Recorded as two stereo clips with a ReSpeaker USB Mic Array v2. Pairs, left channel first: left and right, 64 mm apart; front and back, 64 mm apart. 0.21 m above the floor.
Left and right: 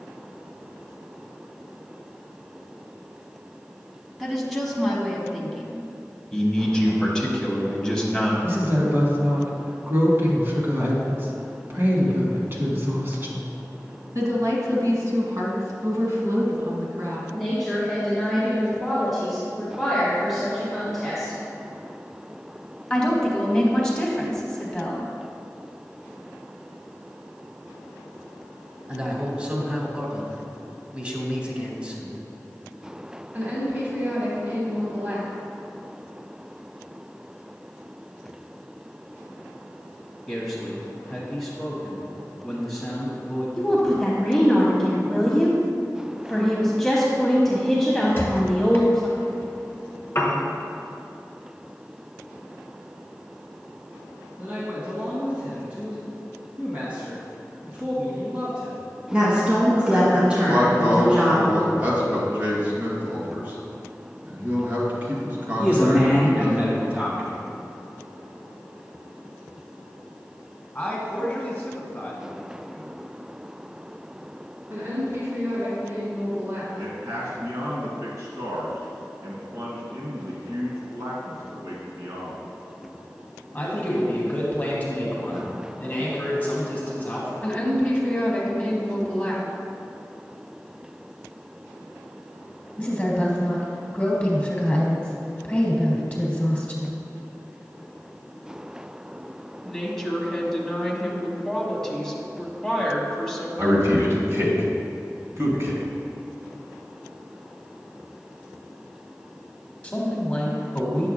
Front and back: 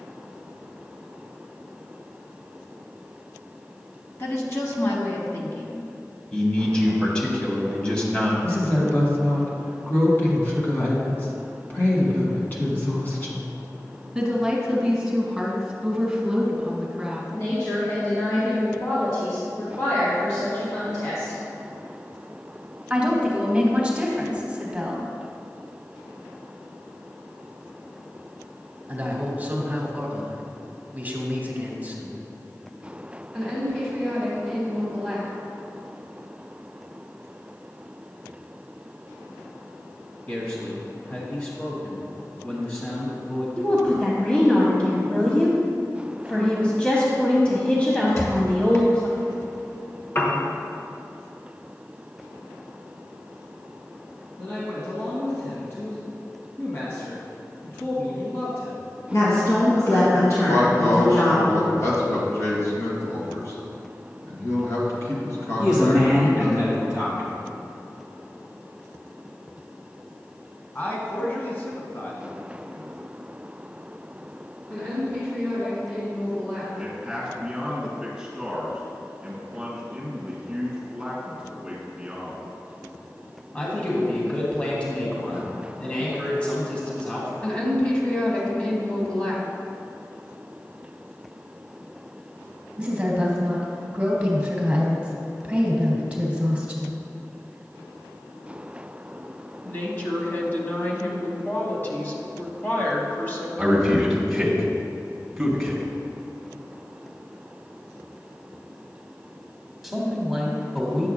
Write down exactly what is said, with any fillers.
That is just my way of thinking. He needs you particularly just now. This is our birthright, groping sugar islands, prey women to exhaustion. The delights of these two hearts overflowed upon the crowd. Nature had denied him the qualities required for such a contest. I don't think it will make much difference, said Belle. And I hope somehow or other we shall meet again soon. An unpatriotic and ignoble act. Scarcely had he spoken when the sound of voice. You won't put that rein on again, will you? For he was just going to hitch it up on the old plow. Then I went along with him to you, master. He told me he loved him. Not a stone was left unturned until John was born. That's what Jay Smith offers. And he'll have to keep his contract. He is a man of medical time. I cordially sympathize. An unpatriotic and ignoble act. It passed beyond the fixed stars and plunged into the huge blackness that waits beyond. I think it would be a good plan to make one, and anchor it some distance out. An unpatriotic and ignoble act. This is our birthright, groping for guidance, praying about it to exhaustion. Nature had denied him the qualities required for such. I repeated, cake. Good cake. Something like a week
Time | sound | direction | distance
4.2 | a woman speaking | straight ahead | 1.3 m
6.3 | a man speaking | 45° left | 1.1 m
8.4 | a woman speaking | 50° right | 1.7 m
14.2 | a woman speaking | 95° right | 2 m
17.3 | a woman speaking | straight ahead | 1.7 m
22.9 | a woman speaking | 150° left | 1.2 m
28.9 | a man speaking | 145° right | 1.0 m
33.3 | a woman speaking | 80° right | 1.6 m
40.3 | a man speaking | 10° left | 1.1 m
43.6 | a woman speaking | 20° left | 1.1 m
48.1 | a squeak | 40° left | 1.0 m
50.1 | a piano | 50° left | 1.1 m
54.4 | a man speaking | 30° right | 1.5 m
59.1 | a woman speaking | 20° right | 1.7 m
60.5 | a man speaking | 35° right | 2 m
65.6 | a man speaking | 25° right | 2.5 m
70.8 | a man speaking | 45° left | 1.5 m
74.7 | a woman speaking | 65° right | 1.7 m
76.8 | a man speaking | 100° right | 1.9 m
83.5 | a man speaking | 60° left | 1.3 m
87.4 | a woman speaking | 55° left | 1.4 m
92.8 | a woman speaking | 130° left | 1.3 m
99.7 | a woman speaking | 15° left | 1.1 m
103.6 | a man speaking | 85° right | 2.0 m
109.8 | a man speaking | 100° left | 1.1 m